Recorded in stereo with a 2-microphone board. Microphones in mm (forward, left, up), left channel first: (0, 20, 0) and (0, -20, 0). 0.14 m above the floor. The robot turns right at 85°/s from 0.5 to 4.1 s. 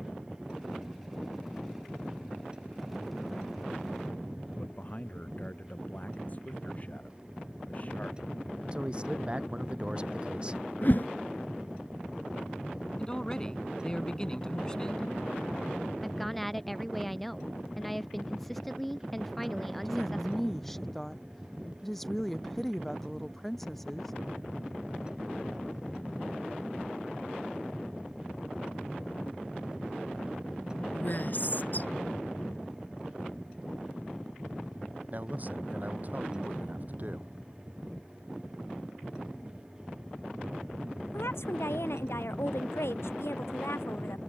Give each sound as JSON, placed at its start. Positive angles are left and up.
{"t": 4.6, "sound": "a man speaking", "side_deg": 40}
{"t": 8.7, "sound": "a man speaking", "side_deg": -25}
{"t": 10.8, "sound": "a whoosh", "side_deg": 50}
{"t": 13.0, "sound": "a man speaking", "side_deg": 20}
{"t": 16.0, "sound": "a woman speaking", "side_deg": 0}
{"t": 19.9, "sound": "a woman speaking", "side_deg": 5}
{"t": 30.9, "sound": "a woman speaking", "side_deg": 50}
{"t": 35.1, "sound": "a man speaking", "side_deg": -45}
{"t": 41.1, "sound": "a woman speaking", "side_deg": 85}